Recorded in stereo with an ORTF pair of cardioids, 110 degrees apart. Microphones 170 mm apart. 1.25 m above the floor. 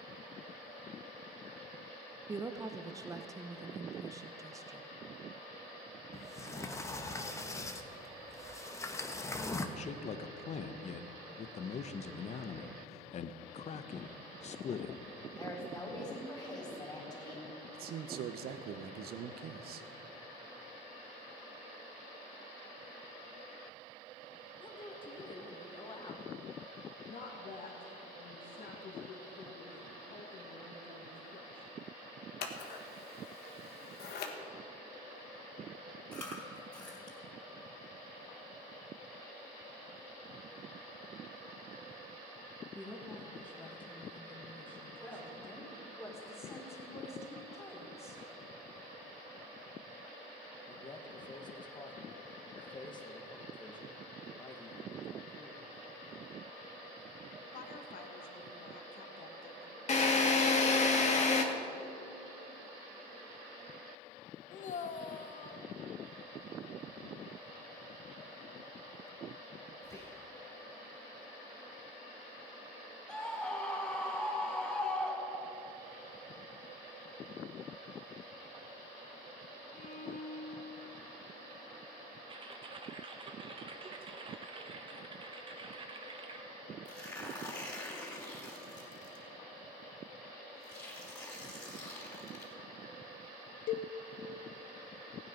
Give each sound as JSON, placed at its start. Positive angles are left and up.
{"t": 2.3, "sound": "a woman speaking", "azimuth_deg": -20, "distance_m": 0.8}
{"t": 6.1, "sound": "a sliding door", "azimuth_deg": 20, "distance_m": 0.9}
{"t": 9.8, "sound": "a man speaking", "azimuth_deg": 40, "distance_m": 0.8}
{"t": 15.4, "sound": "a woman speaking", "azimuth_deg": 25, "distance_m": 4.0}
{"t": 17.7, "sound": "a man speaking", "azimuth_deg": -65, "distance_m": 0.8}
{"t": 24.6, "sound": "a woman speaking", "azimuth_deg": 30, "distance_m": 1.9}
{"t": 27.1, "sound": "a woman speaking", "azimuth_deg": 60, "distance_m": 1.8}
{"t": 32.4, "sound": "scissors", "azimuth_deg": 70, "distance_m": 1.4}
{"t": 36.1, "sound": "chewing", "azimuth_deg": 10, "distance_m": 4.0}
{"t": 42.8, "sound": "a woman speaking", "azimuth_deg": 10, "distance_m": 1.5}
{"t": 45.0, "sound": "a woman speaking", "azimuth_deg": 15, "distance_m": 3.0}
{"t": 50.7, "sound": "a man speaking", "azimuth_deg": 25, "distance_m": 1.5}
{"t": 57.5, "sound": "a woman speaking", "azimuth_deg": 60, "distance_m": 1.4}
{"t": 59.9, "sound": "a drill", "azimuth_deg": 40, "distance_m": 1.6}
{"t": 64.5, "sound": "a man speaking", "azimuth_deg": 45, "distance_m": 0.9}
{"t": 69.8, "sound": "whispering", "azimuth_deg": 15, "distance_m": 0.6}
{"t": 73.1, "sound": "a scream", "azimuth_deg": 5, "distance_m": 1.9}
{"t": 79.7, "sound": "a violin", "azimuth_deg": 45, "distance_m": 1.5}
{"t": 82.3, "sound": "typing on a keyboard", "azimuth_deg": -30, "distance_m": 1.1}
{"t": 86.8, "sound": "tearing paper", "azimuth_deg": 15, "distance_m": 4.0}
{"t": 93.7, "sound": "a cowbell", "azimuth_deg": 55, "distance_m": 0.6}